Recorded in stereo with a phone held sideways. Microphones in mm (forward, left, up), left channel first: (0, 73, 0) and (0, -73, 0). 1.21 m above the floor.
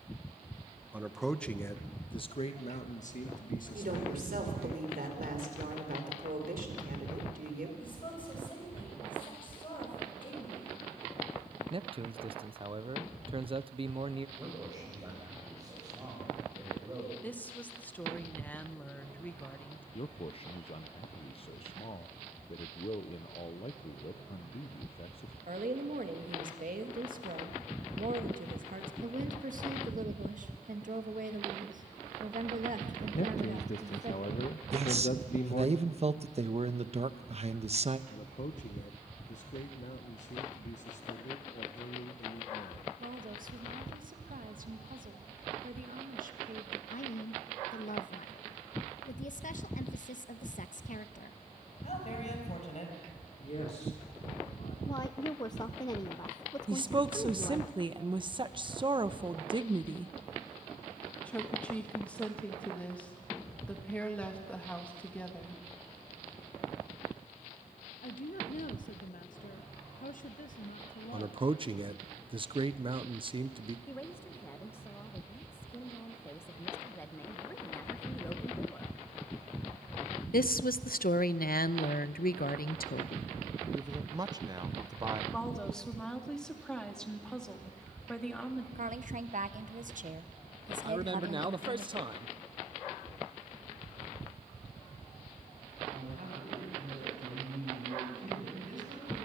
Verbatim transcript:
On approaching it, this great mountain seemed to be suspended. You don't yourself believe that last line about the Prohibition candidate, do you? Neptune's distance, however, turns out to be more near. This was the story Nan learned regarding your portion is unhappily so small that it will in all likelihood undo the effects of. Early in the morning he was bathed in straw, mourned to his heart's. The wind pursued the little bush and drove away the weeds. November left and Neptune's distance, however, yes, turns out to be more. I even felt that they were in the dark behind the sun. Approaching it, this great mountain seemed to be suspended or hanging in the air. Waldos would not be surprised and puzzled, for the orange proved the I mean, the love one, with the especial emphasis of the sex character. Not very unfortunate. Yes. Why, you're worse off than any of us. What's he spoke so simply and with such sorrowful dignity. Chokichi consenting to this, the pair left the house together. I do not know, said the master. How should this amount to love? On approaching it, this great mountain seemed to be. He raised her head and saw the deep skin-on face of Mister Redmayne grinning at her from the open door. This was the story Nan learned regarding Toby. We've learned much now of the Bible. Waldos were mildly surprised and puzzled by the ominous. Carling shrank back into his chair. His I remember now the first time.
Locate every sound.
0.9 s a man speaking: 10° right (ahead or behind), 1.0 m; by 4.7 s 75° left (ahead or behind), 2.5 m
3.7 s a woman speaking: 85° right, 4.5 m
7.8 s a woman speaking: 35° left (ahead or behind), 7.5 m
11.7 s a man speaking: 40° right (ahead or behind), 0.6 m
14.4 s a man speaking: 20° right (ahead or behind), 6.5 m
17.2 s a woman speaking: 10° left (ahead or behind), 1.1 m
19.9 s a man speaking: 40° left (ahead or behind), 0.5 m
25.5 s a woman speaking: 70° right (ahead or behind), 2 m
29.0 s a woman speaking: 65° right (ahead or behind), 1.8 m
33.1 s a man speaking: 55° left (ahead or behind), 0.9 m
34.7 s a man speaking: 45° right (ahead or behind), 0.8 m
38.1 s a man speaking: 55° left (ahead or behind), 0.8 m
43.0 s a woman speaking: 70° right (ahead or behind), 1.8 m
46.9 s a woman speaking: 60° left (ahead or behind), 0.7 m
51.8 s a man speaking: 50° left (ahead or behind), 5.5 m
53.4 s a woman speaking: 50° left (ahead or behind), 3 m
54.9 s a woman speaking: 30° left (ahead or behind), 0.6 m
56.7 s a woman speaking: 35° right (ahead or behind), 0.8 m
61.2 s a woman speaking: 10° left (ahead or behind), 2.0 m
68.0 s a woman speaking: 65° left (ahead or behind), 0.7 m
71.1 s a man speaking: 35° right (ahead or behind), 0.7 m
73.9 s a woman speaking: 15° left (ahead or behind), 0.8 m
80.3 s a woman speaking: 85° left, 0.7 m
83.7 s a man speaking: 25° right (ahead or behind), 0.8 m
85.3 s a woman speaking: 5° left (ahead or behind), 2 m
88.8 s a woman speaking: 60° right (ahead or behind), 0.9 m
90.8 s a man speaking: 35° right (ahead or behind), 0.5 m
95.9 s a woman speaking: 65° right (ahead or behind), 9 m